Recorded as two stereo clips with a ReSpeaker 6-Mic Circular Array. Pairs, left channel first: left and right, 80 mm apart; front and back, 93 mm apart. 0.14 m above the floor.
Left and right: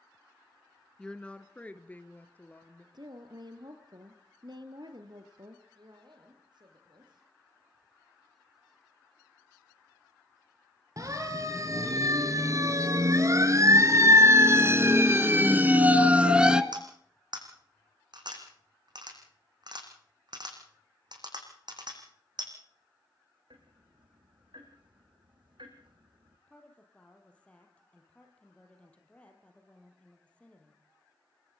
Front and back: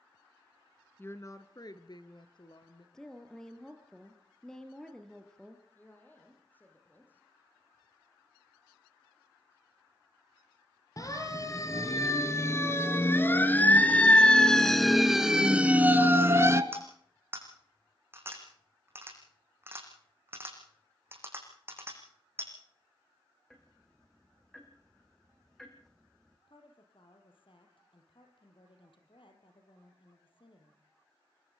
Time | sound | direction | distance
1.0 | a woman speaking | 20° left | 1.2 m
2.9 | a woman speaking | 85° right | 2.5 m
5.8 | a woman speaking | 70° right | 5 m
11.0 | a siren | 45° right | 2.5 m
16.7 | cutlery clinking | 115° right | 4.5 m
23.5 | ticking | 85° right | 3.5 m
26.5 | a woman speaking | 15° left | 5 m